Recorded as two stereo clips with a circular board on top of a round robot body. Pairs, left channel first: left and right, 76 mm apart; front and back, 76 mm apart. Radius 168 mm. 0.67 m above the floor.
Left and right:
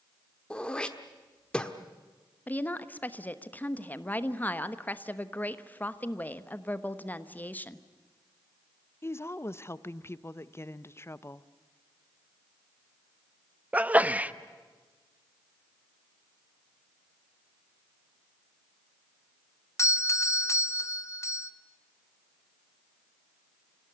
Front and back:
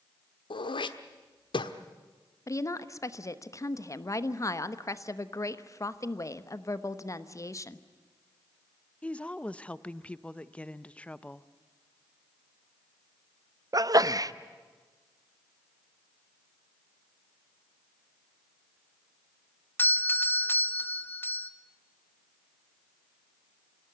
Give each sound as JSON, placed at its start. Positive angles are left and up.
{"t": 0.5, "sound": "throat clearing", "azimuth_deg": 15, "distance_m": 1.1}
{"t": 2.5, "sound": "a woman speaking", "azimuth_deg": 30, "distance_m": 1.3}
{"t": 9.0, "sound": "a woman speaking", "azimuth_deg": 65, "distance_m": 0.9}
{"t": 13.7, "sound": "a sneeze", "azimuth_deg": -155, "distance_m": 0.8}
{"t": 19.8, "sound": "a doorbell", "azimuth_deg": 55, "distance_m": 1.2}